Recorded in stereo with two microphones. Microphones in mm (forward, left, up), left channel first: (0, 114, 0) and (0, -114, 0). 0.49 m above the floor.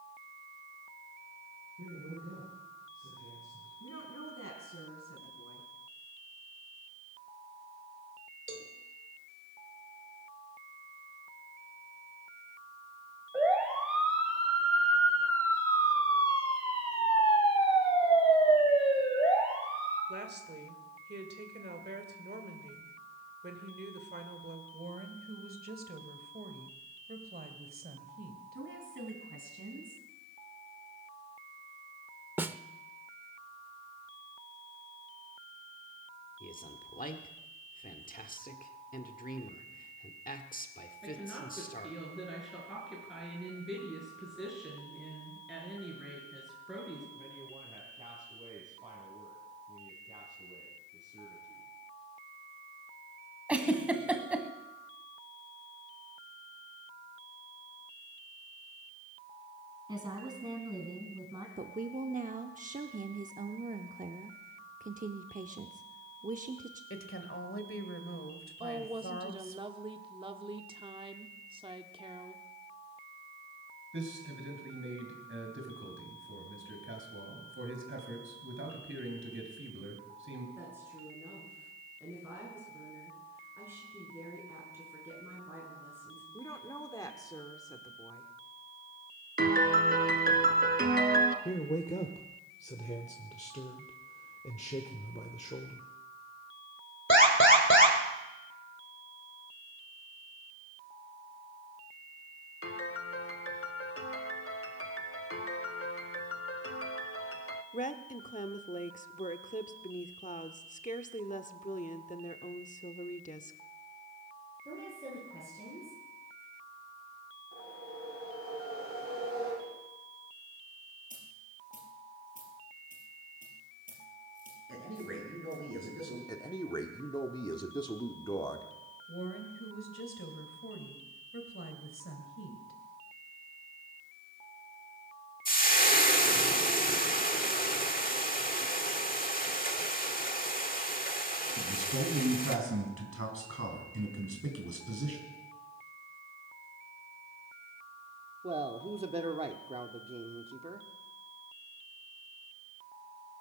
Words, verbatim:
Here, wake up, said Hansel. We don't know that, sir, said the boy. Lastly, he had taken Albert to Normandy when he knew the final blow. Warren, who was just over forty, replied with some heat. Don't ask silly questions. He is unpolite, fantastic, and a dreamer, and acts by fits and starts. I cannot but feel that I shall occupy an invidious position in, at any rate, Miss Brodie's. Many a one hath cast away his final work, when he hath cast away his servitude. As I was then living with my... But we will now show him his own room, Clara, continued Patience, wishing to... Ch- it can only be removed by oh, a wasn't it a lovely, lovely time, sighed Carol. This evidently made a difficulty for Mister Caswall, for his efforts, without appearing to get feebler, seemed... That's true enough. And if I was Bernard, I should be very apt to forget my Bible lessons. We don't know that, sir, said the boy. Here, wake up, said Hansel, disturbed, and shaking her by the shoulder. Rat and Klamath Lakes were eclipsed beneath clouds scarcely less brilliant than their own silvery disk. Don't ask silly questions. At any rate, you know me as a dissolute. At any rate, you know me as a dissolute dog. Warren, who was just over forty, replied with some heat. It was steadily fastened to Top's collar in a conspicuous position. Well, who's a better right? Growled the gamekeeper.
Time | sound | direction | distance
1.8 | a man speaking | 65° right (ahead or behind) | 6.5 m
3.8 | a woman speaking | 75° left (ahead or behind) | 4.5 m
8.5 | a cowbell | 60° right (ahead or behind) | 1.9 m
13.3 | a siren | 5° right (ahead or behind) | 3.5 m
20.1 | a woman speaking | 45° right (ahead or behind) | 1.9 m
24.7 | a woman speaking | 40° right (ahead or behind) | 1.8 m
28.6 | a woman speaking | 60° right (ahead or behind) | 3.5 m
32.4 | a snare drum | 10° right (ahead or behind) | 0.6 m
36.4 | a man speaking | 40° left (ahead or behind) | 1.3 m
41.0 | a woman speaking | centre (ahead or behind) | 7.5 m
47.1 | a man speaking | 20° right (ahead or behind) | 4 m
53.5 | a giggle | 5° right (ahead or behind) | 1.5 m
59.9 | a woman speaking | 20° right (ahead or behind) | 3.5 m
61.6 | a woman speaking | 35° right (ahead or behind) | 0.8 m
66.9 | a woman speaking | 65° left (ahead or behind) | 1.8 m
68.6 | a woman speaking | 20° right (ahead or behind) | 1.0 m
73.9 | a man speaking | 60° right (ahead or behind) | 3.5 m
80.6 | a woman speaking | 10° right (ahead or behind) | 6.5 m
86.3 | a woman speaking | 15° left (ahead or behind) | 1.4 m
89.4 | a piano | 40° right (ahead or behind) | 1.3 m
91.5 | a man speaking | 30° left (ahead or behind) | 1.1 m
97.1 | an alarm | 60° left (ahead or behind) | 2 m
102.6 | a piano | 75° left (ahead or behind) | 0.7 m
107.7 | a woman speaking | 35° left (ahead or behind) | 0.9 m
114.7 | a woman speaking | 15° right (ahead or behind) | 9.5 m
117.5 | a whoosh | 70° right (ahead or behind) | 9 m
121.1 | a dropped coin | 35° right (ahead or behind) | 3.5 m
124.7 | a man speaking | 65° right (ahead or behind) | 8.5 m
126.3 | a man speaking | 20° left (ahead or behind) | 1.0 m
129.1 | a woman speaking | 60° left (ahead or behind) | 2.5 m
135.4 | frying | 40° left (ahead or behind) | 1.4 m
141.6 | a man speaking | 75° right (ahead or behind) | 3.5 m
148.4 | a man speaking | 25° right (ahead or behind) | 1.2 m